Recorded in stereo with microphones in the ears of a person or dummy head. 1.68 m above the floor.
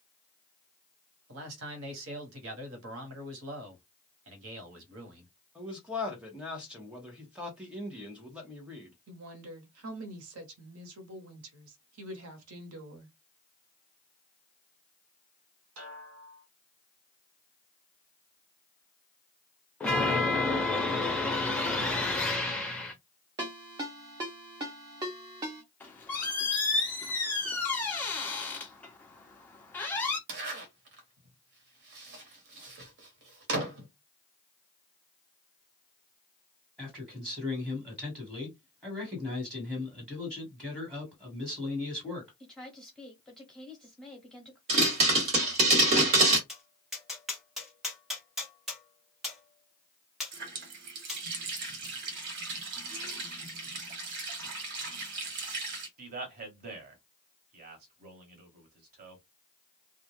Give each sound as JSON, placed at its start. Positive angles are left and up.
{"t": 1.3, "sound": "a man speaking", "side_deg": -75, "distance_m": 1.1}
{"t": 5.5, "sound": "a man speaking", "side_deg": -5, "distance_m": 0.8}
{"t": 9.1, "sound": "a woman speaking", "side_deg": -80, "distance_m": 1.0}
{"t": 15.8, "sound": "a snare drum", "side_deg": -85, "distance_m": 1.4}
{"t": 19.8, "sound": "a chime", "side_deg": 5, "distance_m": 0.5}
{"t": 23.4, "sound": "a ringtone", "side_deg": -20, "distance_m": 0.6}
{"t": 25.8, "sound": "a squeak", "side_deg": 10, "distance_m": 0.8}
{"t": 30.3, "sound": "a zipper", "side_deg": -60, "distance_m": 1.1}
{"t": 36.8, "sound": "a man speaking", "side_deg": -5, "distance_m": 1.4}
{"t": 42.4, "sound": "a woman speaking", "side_deg": 5, "distance_m": 0.6}
{"t": 44.7, "sound": "a pop", "side_deg": -35, "distance_m": 1.4}
{"t": 46.5, "sound": "tapping", "side_deg": -5, "distance_m": 1.4}
{"t": 50.3, "sound": "a running tap", "side_deg": -55, "distance_m": 1.4}
{"t": 56.0, "sound": "a man speaking", "side_deg": -50, "distance_m": 0.9}